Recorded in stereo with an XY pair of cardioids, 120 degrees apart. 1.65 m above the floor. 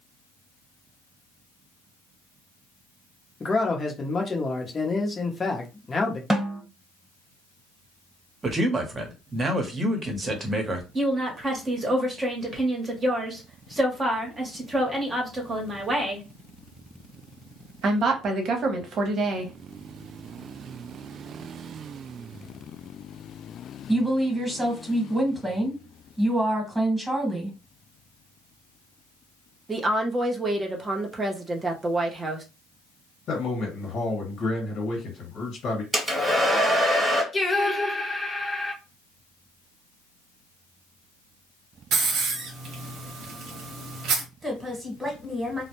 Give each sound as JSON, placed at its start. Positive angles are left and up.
{"t": 3.4, "sound": "a man speaking", "azimuth_deg": 25, "distance_m": 0.8}
{"t": 6.3, "sound": "a snare drum", "azimuth_deg": -10, "distance_m": 1.2}
{"t": 8.4, "sound": "a man speaking", "azimuth_deg": -25, "distance_m": 0.9}
{"t": 10.9, "sound": "a woman speaking", "azimuth_deg": -25, "distance_m": 0.9}
{"t": 17.8, "sound": "a woman speaking", "azimuth_deg": -50, "distance_m": 0.8}
{"t": 23.9, "sound": "a woman speaking", "azimuth_deg": -10, "distance_m": 1.3}
{"t": 29.7, "sound": "a woman speaking", "azimuth_deg": -25, "distance_m": 0.7}
{"t": 33.3, "sound": "a man speaking", "azimuth_deg": 65, "distance_m": 1.2}
{"t": 35.9, "sound": "a hair dryer", "azimuth_deg": -20, "distance_m": 1.3}
{"t": 37.3, "sound": "singing", "azimuth_deg": 20, "distance_m": 0.9}
{"t": 41.9, "sound": "a hiss", "azimuth_deg": -70, "distance_m": 0.8}
{"t": 44.4, "sound": "a woman speaking", "azimuth_deg": -15, "distance_m": 1.2}